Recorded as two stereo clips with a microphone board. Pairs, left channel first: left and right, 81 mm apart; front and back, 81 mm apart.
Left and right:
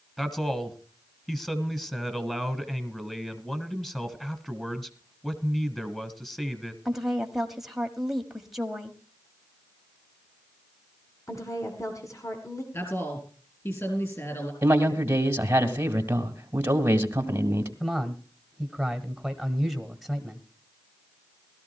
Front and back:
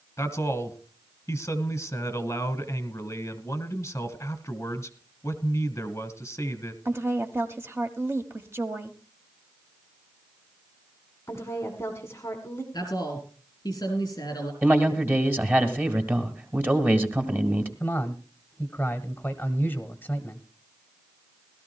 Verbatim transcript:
That's all," he suddenly said aloud angrily, and wondered himself afterwards what need there was to say that. Andrea felt his heart leap with joy. Andrea felt his heart leap. That's all, he suddenly said aloud. In my younger days, I had a favorite dog, which always accompanied me to... Come on, he cried in quite unusual excitement.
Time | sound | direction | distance
0.2 | a man speaking | 5° left | 1.5 m
6.8 | a woman speaking | 175° right | 1.1 m
11.3 | a woman speaking | 50° left | 1.9 m
12.7 | a man speaking | 40° left | 4 m
14.6 | a man speaking | 130° right | 1.8 m
17.8 | a man speaking | straight ahead | 1.2 m